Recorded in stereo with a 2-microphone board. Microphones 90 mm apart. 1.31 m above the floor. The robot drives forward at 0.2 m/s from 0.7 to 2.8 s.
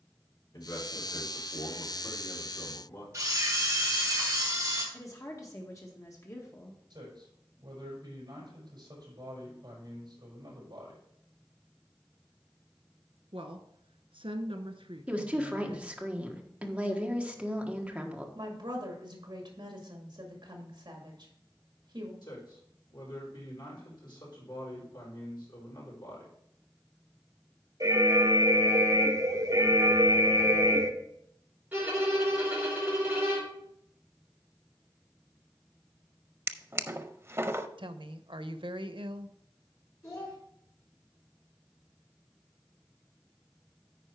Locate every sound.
0.5 s a man speaking: 55° left (ahead or behind), 3.5 m; by 3.0 s 50° left (ahead or behind), 3.5 m
3.1 s a camera shutter: 35° right (ahead or behind), 5 m
4.9 s a woman speaking: 35° left (ahead or behind), 1.6 m
6.9 s a man speaking: 50° right (ahead or behind), 5 m
13.3 s a woman speaking: 75° right (ahead or behind), 1.1 m
15.1 s a woman speaking: 10° right (ahead or behind), 1.3 m
18.4 s a woman speaking: 60° right (ahead or behind), 2 m
22.2 s a man speaking: 55° left (ahead or behind), 5 m
27.8 s an alarm: 45° right (ahead or behind), 0.8 m
31.7 s a violin: 20° right (ahead or behind), 4.5 m
36.5 s a drawer: 30° right (ahead or behind), 0.5 m
37.8 s a woman speaking: 70° right (ahead or behind), 0.6 m
40.0 s a child speaking: 40° left (ahead or behind), 3.5 m